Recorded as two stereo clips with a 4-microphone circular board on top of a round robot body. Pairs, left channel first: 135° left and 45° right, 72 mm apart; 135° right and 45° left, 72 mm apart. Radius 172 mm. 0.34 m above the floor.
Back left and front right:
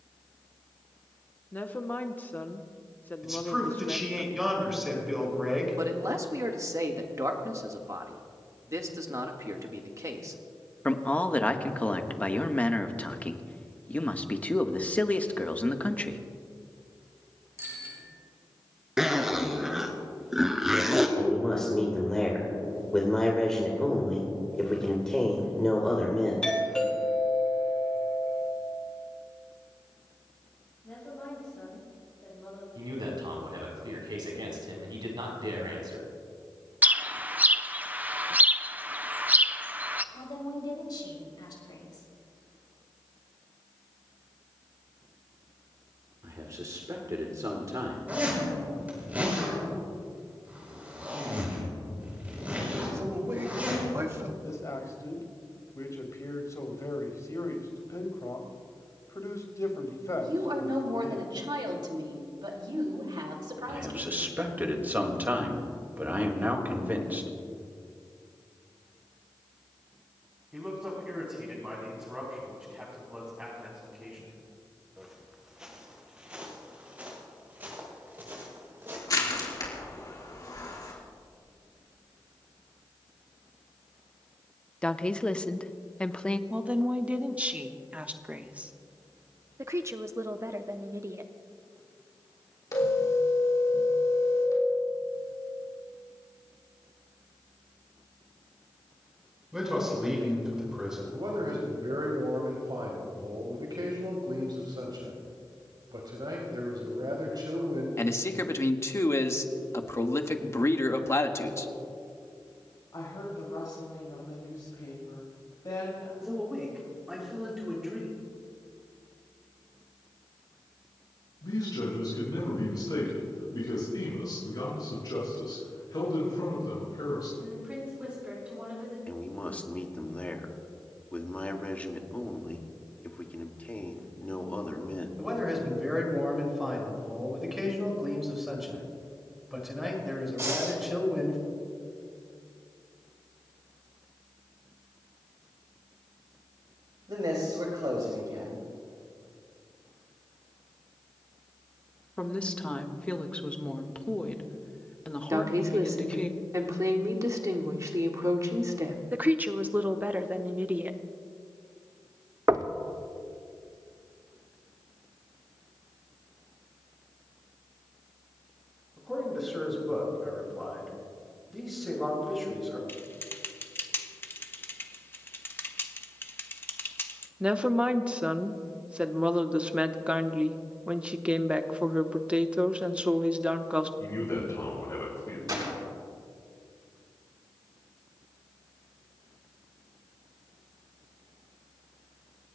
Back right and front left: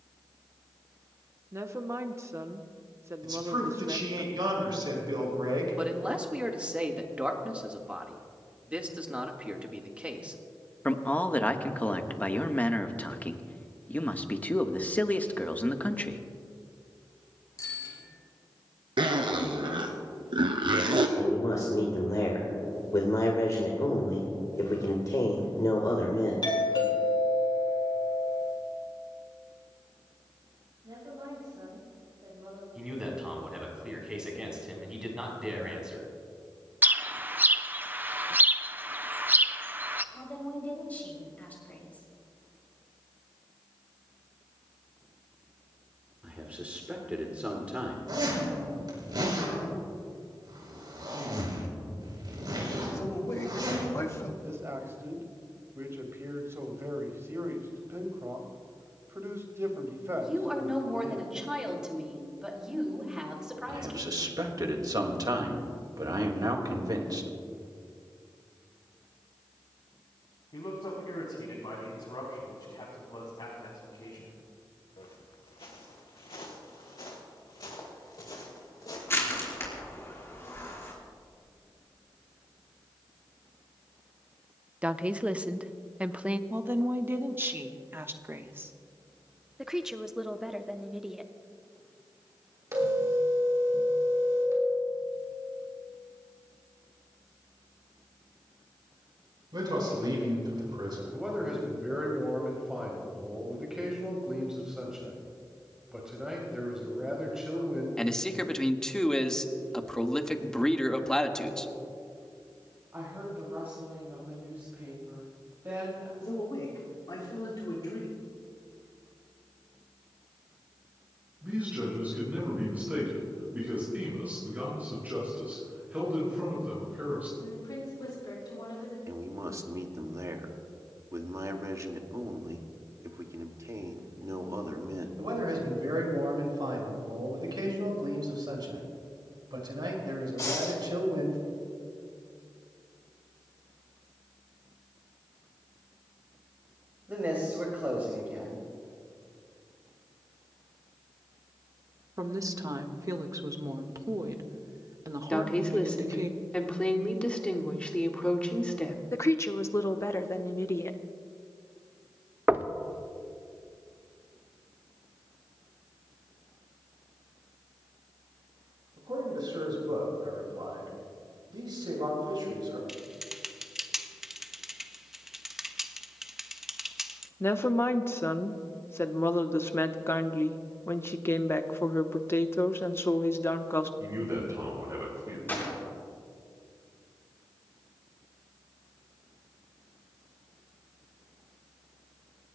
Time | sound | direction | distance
1.5 | a woman speaking | 75° left | 1.1 m
3.2 | a man speaking | 40° left | 5 m
5.8 | a man speaking | 25° right | 1.6 m
10.8 | a man speaking | straight behind | 1.3 m
17.6 | a bicycle bell | 100° right | 7 m
19.0 | a zipper | 40° left | 1.2 m
21.2 | a man speaking | 145° right | 2.5 m
26.4 | a doorbell | 145° right | 7 m
30.8 | a woman speaking | 65° left | 7.5 m
32.8 | a man speaking | 35° right | 5 m
36.8 | a bird | 5° left | 0.8 m
40.1 | a woman speaking | 155° left | 5.5 m
46.2 | a man speaking | 20° right | 2 m
48.1 | a zipper | 25° left | 6.5 m
52.9 | a man speaking | 95° right | 2.5 m
54.4 | a man speaking | 95° left | 3.5 m
60.2 | a woman speaking | 35° right | 2.5 m
63.7 | a man speaking | 20° left | 2 m
70.5 | a man speaking | 120° right | 5 m
75.0 | footsteps | 130° right | 2.5 m
79.1 | crushing | 170° left | 5 m
84.8 | a woman speaking | 85° left | 0.9 m
86.5 | a woman speaking | 15° left | 1.2 m
89.6 | a woman speaking | 35° right | 0.9 m
92.7 | a phone ringing | 90° left | 5.5 m
99.5 | a man speaking | 40° left | 4.5 m
101.1 | a man speaking | 40° right | 3.5 m
108.0 | a man speaking | 145° left | 1.5 m
112.9 | a woman speaking | 100° left | 5 m
116.2 | a man speaking | 130° right | 2.5 m
121.4 | a man speaking | 110° left | 5.5 m
127.4 | a woman speaking | 115° right | 4.5 m
129.1 | a man speaking | 70° left | 1.9 m
135.2 | a man speaking | 40° left | 4.5 m
140.4 | breathing | 95° right | 2 m
147.1 | a man speaking | 20° right | 3.5 m
152.2 | a woman speaking | 65° left | 1.5 m
155.3 | a woman speaking | 65° right | 2.0 m
159.1 | a woman speaking | 105° right | 1.1 m
162.5 | knocking | 15° right | 0.8 m
169.0 | a man speaking | 45° left | 6.5 m
172.9 | typing on a keyboard | 125° left | 1.3 m
177.4 | a woman speaking | 110° right | 1.1 m
184.0 | a man speaking | 85° left | 6.5 m
185.5 | a gunshot | 75° right | 4 m